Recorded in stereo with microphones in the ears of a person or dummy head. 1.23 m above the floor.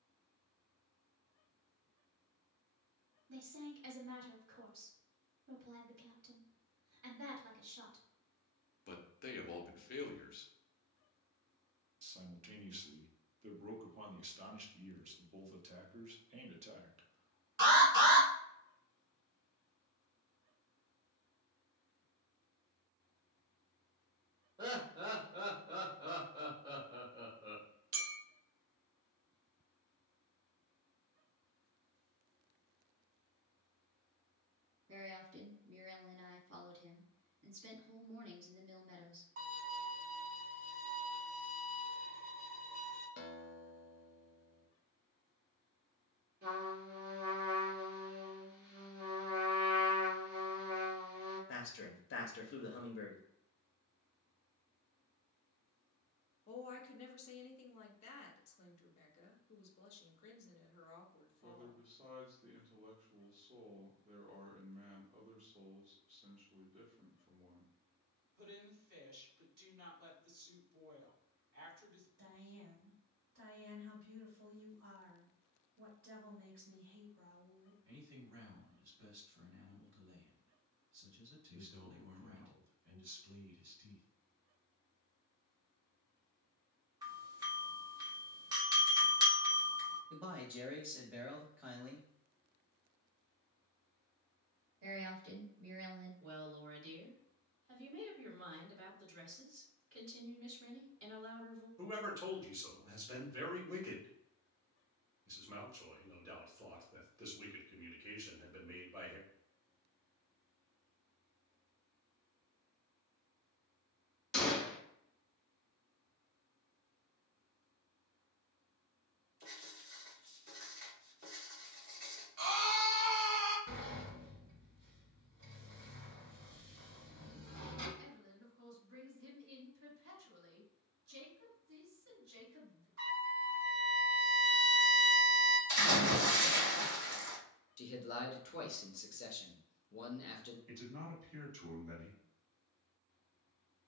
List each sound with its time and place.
3.3 s a woman speaking: 65° right (ahead or behind), 1.7 m
8.9 s a man speaking: 40° left (ahead or behind), 0.6 m
12.0 s a man speaking: 35° right (ahead or behind), 0.7 m
17.6 s an alarm: 55° right (ahead or behind), 1.9 m
24.6 s laughter: 20° right (ahead or behind), 1.3 m
27.9 s a clink: 50° right (ahead or behind), 0.6 m
34.9 s a woman speaking: 80° right, 1.4 m
39.4 s a violin: 40° right (ahead or behind), 0.8 m
43.2 s a guitar: 45° left (ahead or behind), 0.6 m
46.4 s a trumpet: 55° right (ahead or behind), 1.4 m
51.5 s a man speaking: 60° left (ahead or behind), 0.6 m
56.5 s a woman speaking: 35° left (ahead or behind), 0.6 m
61.4 s a man speaking: 35° right (ahead or behind), 0.8 m
68.4 s a woman speaking: 55° right (ahead or behind), 1.6 m
72.2 s a woman speaking: 65° right (ahead or behind), 1.3 m
77.8 s a man speaking: 70° right (ahead or behind), 1.6 m
81.5 s a man speaking: 70° right (ahead or behind), 1.4 m
87.0 s a doorbell: 20° right (ahead or behind), 0.5 m
90.1 s a man speaking: 5° right (ahead or behind), 0.8 m
94.8 s a woman speaking: 60° right (ahead or behind), 1.6 m
96.2 s a woman speaking: 45° right (ahead or behind), 1.6 m
101.8 s a man speaking: 20° right (ahead or behind), 1.2 m
114.3 s a gunshot: 5° left (ahead or behind), 0.6 m
119.4 s writing: 45° right (ahead or behind), 1.0 m
122.4 s a scream: 65° right (ahead or behind), 1.0 m
123.7 s a sliding door: 70° right (ahead or behind), 1.2 m
128.0 s a woman speaking: 75° right (ahead or behind), 1.4 m
133.0 s a trumpet: 55° right (ahead or behind), 1.4 m
135.7 s a splash: 60° right (ahead or behind), 1.7 m
137.8 s a man speaking: 40° left (ahead or behind), 0.5 m
140.7 s a man speaking: 70° right (ahead or behind), 1.7 m